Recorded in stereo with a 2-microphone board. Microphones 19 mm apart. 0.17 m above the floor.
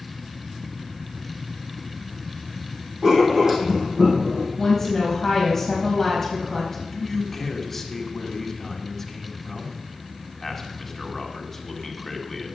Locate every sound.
3.0 s writing: 30° right (ahead or behind), 5 m
4.6 s a woman speaking: 10° left (ahead or behind), 4.5 m
6.9 s a man speaking: 20° left (ahead or behind), 1.7 m